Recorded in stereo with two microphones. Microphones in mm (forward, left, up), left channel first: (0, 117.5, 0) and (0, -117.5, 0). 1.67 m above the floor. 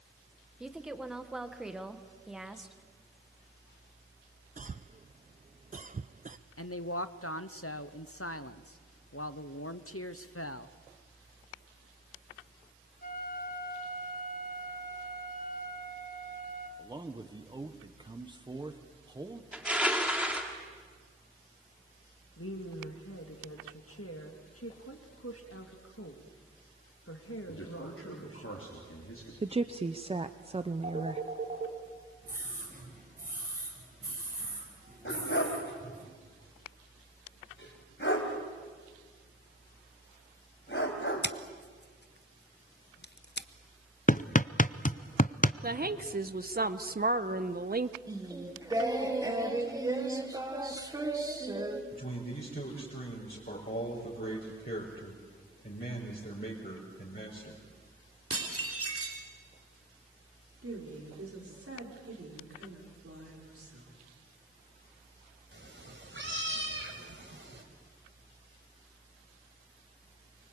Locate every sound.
0.6 s a woman speaking: centre (ahead or behind), 1.6 m
4.6 s a cough: 35° right (ahead or behind), 0.5 m
6.6 s a woman speaking: 70° left (ahead or behind), 0.9 m
13.0 s a flute: 35° left (ahead or behind), 1.3 m
16.8 s a man speaking: 20° right (ahead or behind), 1.3 m
19.5 s crushing: 5° right (ahead or behind), 1.9 m
22.4 s a woman speaking: 70° left (ahead or behind), 1.9 m
27.5 s a man speaking: 60° left (ahead or behind), 3 m
29.4 s a woman speaking: 25° right (ahead or behind), 0.6 m
30.8 s a phone ringing: 40° right (ahead or behind), 3.5 m
32.2 s a scream: 40° right (ahead or behind), 7 m
35.0 s a dog barking: 55° left (ahead or behind), 2.5 m
41.2 s scissors: 45° left (ahead or behind), 0.8 m
44.1 s hammering: 35° left (ahead or behind), 0.5 m
45.6 s a woman speaking: 40° right (ahead or behind), 0.7 m
48.1 s singing: 15° right (ahead or behind), 1.6 m
51.9 s a man speaking: 45° left (ahead or behind), 4.5 m
58.3 s dishes clattering: 70° right (ahead or behind), 3.5 m
60.6 s a woman speaking: 75° right (ahead or behind), 5 m
65.5 s a cat meowing: 50° right (ahead or behind), 2.5 m